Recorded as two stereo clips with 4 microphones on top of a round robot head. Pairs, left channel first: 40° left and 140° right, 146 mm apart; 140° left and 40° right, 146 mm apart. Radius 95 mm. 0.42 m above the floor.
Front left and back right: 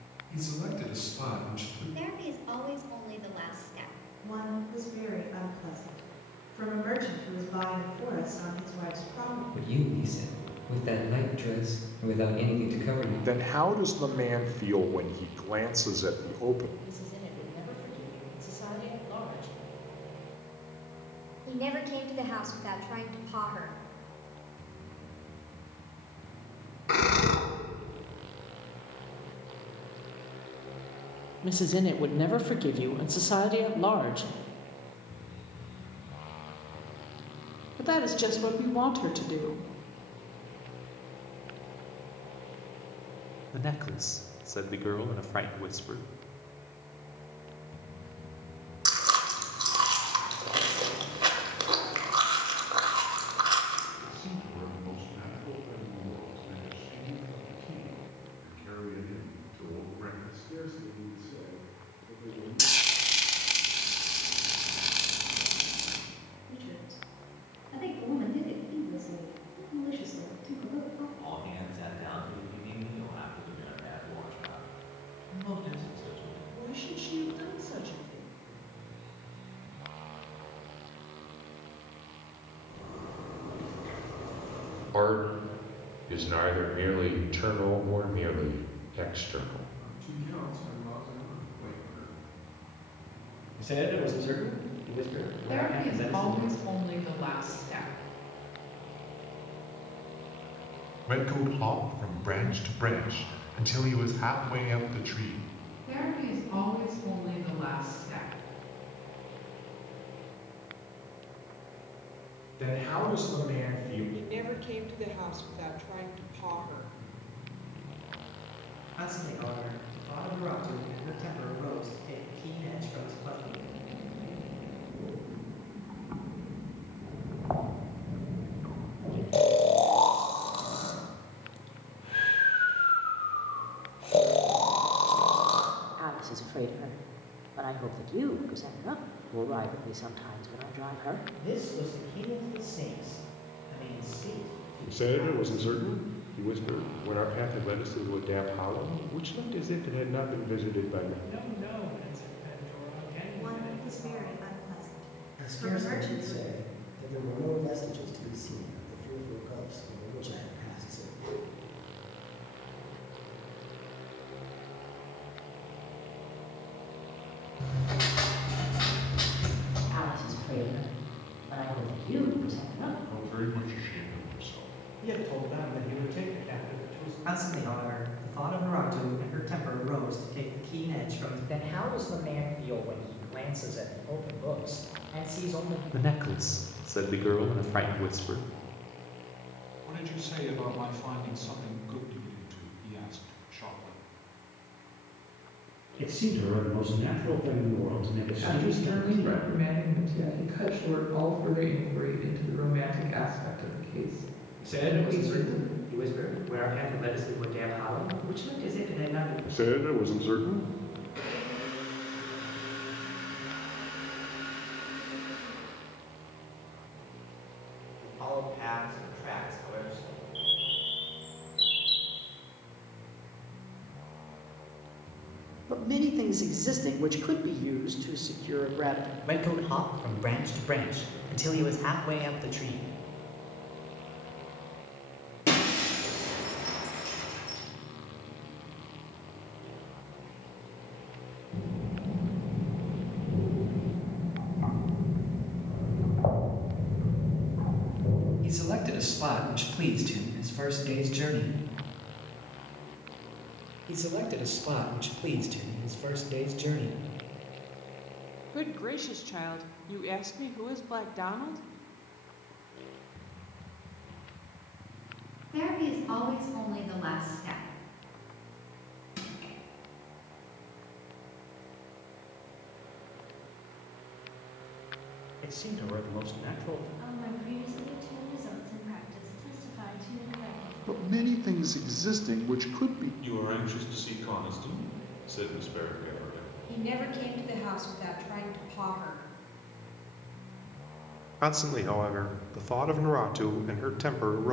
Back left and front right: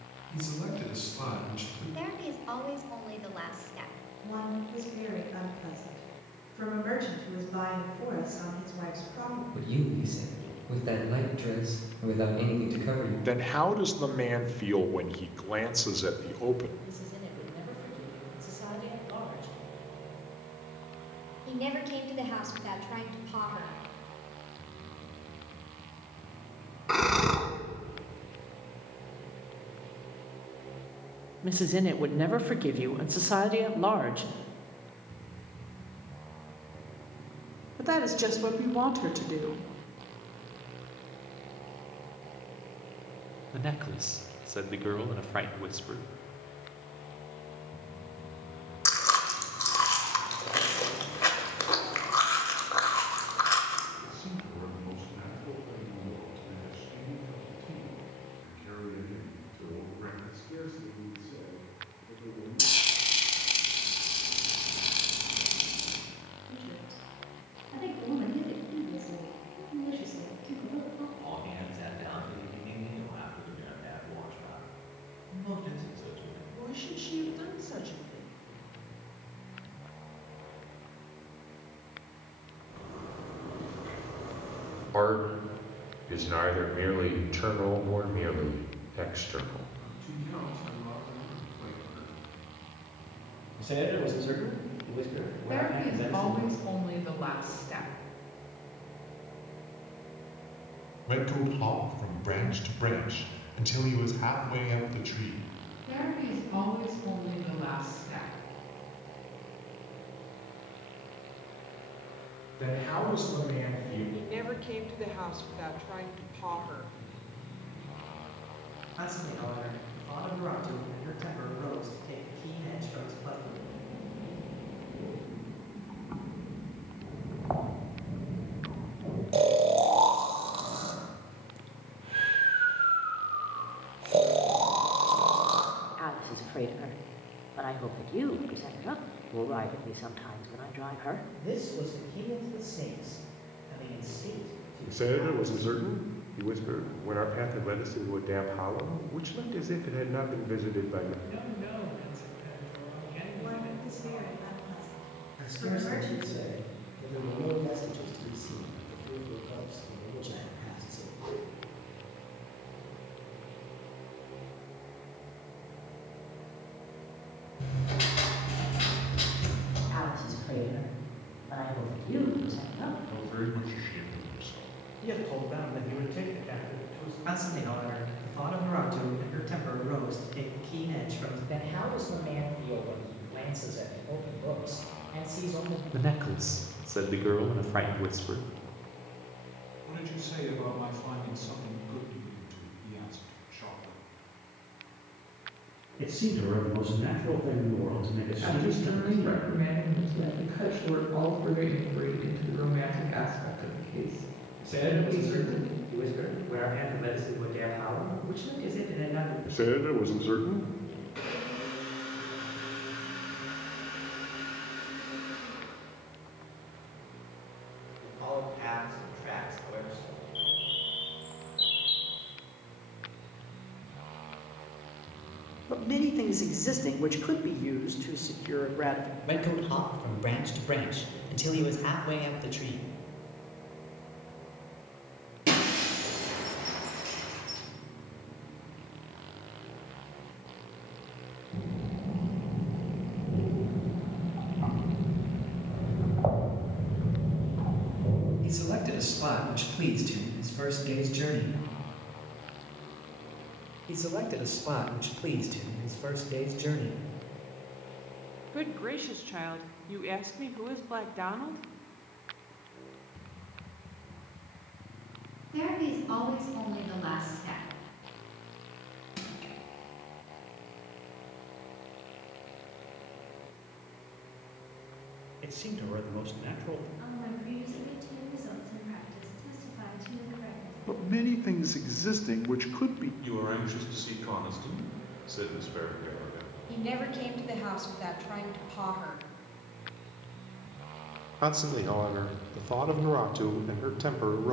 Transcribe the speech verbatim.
He selected a spot which could. That is always only the last step. One was very unpleasant, from a merchant who was buying a forest on his wife's But property. you, he said, with that light dress and without anything to cover you. Then how does the man feel when he glances at the opening? Missus Innet would never forgive you, and society at large. He never came to the house without trying to paw her. Missus Innet would never forgive you, and society at large. But that is just what we want her to do. The necklace, said the girl in a frightened whisper. I think the woman did it heedlessly, maliciously, to provoke profit. All hands sat down to the evening meal after the men had washed up. In most instances, why should she have done such a thing? Art is neither merely internal nor merely external. Miss Innet wasn't certain. He whispered, "That is always only the last step." Redcoat hopped from branch to branch until he was halfway up the tree. There is always only the last step. Then how does the man feel? He never came to the house without trying to paw her. Constantly, however, the thought of Ruatu and her temper rose to take keen-edged strokes playfully. Alice is afraid of her, but I hope that you, Cassandra, will ride with me sometimes when I drive her. This was the keenest with snakes, having escaped. Cassandra wasn't certain, he whispered, when our path had led us into a damp hollow, which looked as if it had not been visited by man. No, no, answered Pedro. One was very unpleasant. I scarcely need say that there were no vestiges to be seen of the fearful gulfs over which I had passed so far. Alice is afraid of her, but I hope that you, Cassandra, felt very much ashamed of himself. He had told them that he would take the captive to his. Constantly, however, the thought of Ruatu and her temper rose to take the keen edge from. Then how does the man feel when he glances at the open books and sees only the necklace, said the girl in a frightened whisper. What did you say about my finding something good in you two? He asked sharply. It seemed to her the most natural thing in the world to make a After sternly reprimanding Miss Innet, he cut short all further inquiry into the romantic aspect of the case. Cassandra wasn't certain, he whispered, where our path had led us into a damp hollow, which looked as if it had not been. Cassandra wasn't certain. We followed paths and tracks, however simple. But many things existing which could be used to secure a gratification. Redcoat hopped from branch to branch until he was halfway up the tree. He selected a spot which pleased him his first day's journey. He selected a spot which pleased him his first day's journey. Good gracious, child, you ask me who is Black Donald? Therapy is always only the last step. It seemed to her the most natural. Unlike previously obtained results in practice testify to the effectiveness. But many things existing which could be. You are anxious to see Coniston, said Miss Berengaria. He never came to the house without trying to paw her. Constantly, however, the thought of Naratu and her temper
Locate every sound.
0.3 s a man speaking: 60° left, 5.5 m
1.9 s a woman speaking: 125° right, 1.5 m
4.2 s a woman speaking: 30° right, 6 m
9.5 s a man speaking: 15° left, 1.8 m
13.2 s a man speaking: 130° right, 0.9 m
16.8 s a woman speaking: straight ahead, 2.5 m
21.5 s a woman speaking: 70° right, 1.9 m
26.9 s breathing: 50° left, 0.6 m
31.4 s a woman speaking: 30° left, 1.0 m
37.8 s a woman speaking: 10° left, 1.0 m
43.5 s a man speaking: 30° left, 0.8 m
48.9 s chewing: 165° right, 1.3 m
54.0 s a man speaking: 40° right, 5 m
60.2 s a man speaking: 65° left, 4 m
62.6 s frying: 135° left, 1.7 m
66.5 s a woman speaking: 10° left, 4 m
71.2 s a man speaking: 10° right, 3.5 m
76.5 s a woman speaking: 95° right, 2.5 m
82.7 s a zipper: 30° left, 5 m
84.9 s a man speaking: 100° right, 2.0 m
89.8 s a man speaking: 60° left, 4 m
93.6 s a man speaking: 10° left, 3 m
95.5 s a woman speaking: 65° left, 2.5 m
101.1 s a man speaking: 115° left, 1.9 m
105.9 s a woman speaking: 40° right, 4 m
112.6 s a man speaking: 80° left, 4.5 m
114.1 s a woman speaking: 120° right, 1.3 m
119.0 s a man speaking: 25° left, 4.5 m
123.5 s breathing: 90° right, 1.4 m
129.3 s snoring: straight ahead, 1.0 m
136.0 s a woman speaking: 155° right, 1.1 m
141.4 s a man speaking: 30° left, 1.9 m
144.9 s a man speaking: 20° left, 1.2 m
151.2 s a woman speaking: 25° right, 3.5 m
153.4 s a woman speaking: 50° right, 4.5 m
155.4 s a man speaking: 10° left, 3.5 m
161.2 s a whoosh: 105° right, 2.5 m
167.6 s writing: 95° left, 3 m
169.9 s a woman speaking: 70° left, 3.5 m
173.1 s a man speaking: 85° left, 2 m
175.0 s a man speaking: 60° left, 2 m
177.2 s a man speaking: 65° right, 4 m
181.5 s a man speaking: 40° right, 1.7 m
185.9 s a man speaking: straight ahead, 1.0 m
189.9 s a woman speaking: 55° right, 3 m
196.0 s a man speaking: 95° right, 6 m
198.4 s a woman speaking: 90° right, 6 m
204.6 s a man speaking: 50° right, 6 m
209.4 s a man speaking: 90° left, 0.9 m
211.2 s a blender: 55° left, 5 m
218.0 s a man speaking: 30° right, 5 m
220.3 s a bird: 130° left, 1.5 m
225.7 s a man speaking: 165° right, 1.2 m
229.3 s a man speaking: 110° left, 1.8 m
235.5 s breaking glass: 35° right, 5.5 m
241.5 s breathing: 25° left, 2.5 m
248.4 s a man speaking: 55° right, 3 m
253.9 s a man speaking: 110° right, 1.6 m
258.5 s a woman speaking: 20° left, 0.9 m
265.5 s a woman speaking: 40° right, 5 m
269.2 s crushing: 50° left, 3.5 m
275.4 s a man speaking: 15° right, 1.6 m
277.0 s a woman speaking: 60° right, 3.5 m
280.9 s a man speaking: 165° right, 0.8 m
283.2 s a man speaking: 10° left, 1.9 m
286.7 s a woman speaking: 50° left, 2.5 m
291.4 s a man speaking: 55° right, 1.0 m